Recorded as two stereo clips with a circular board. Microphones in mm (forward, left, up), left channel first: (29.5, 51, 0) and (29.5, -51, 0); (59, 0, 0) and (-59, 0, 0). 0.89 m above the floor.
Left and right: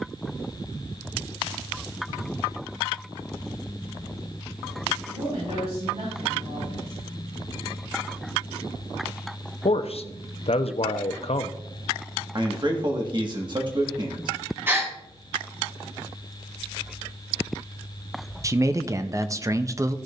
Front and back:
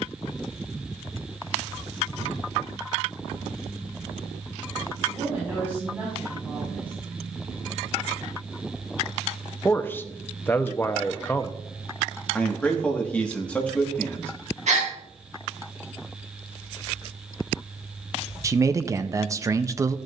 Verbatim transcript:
Woman knows nothing of all this. Of course. That is why I have come. I am grateful that he is in such good hands. She made again that strange little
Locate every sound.
5.1 s a woman speaking: 105° right, 5 m
9.7 s a man speaking: 70° left, 0.7 m
12.3 s a man speaking: 75° right, 1.3 m
14.7 s a gasp: 160° right, 2 m
18.4 s a man speaking: 130° right, 0.5 m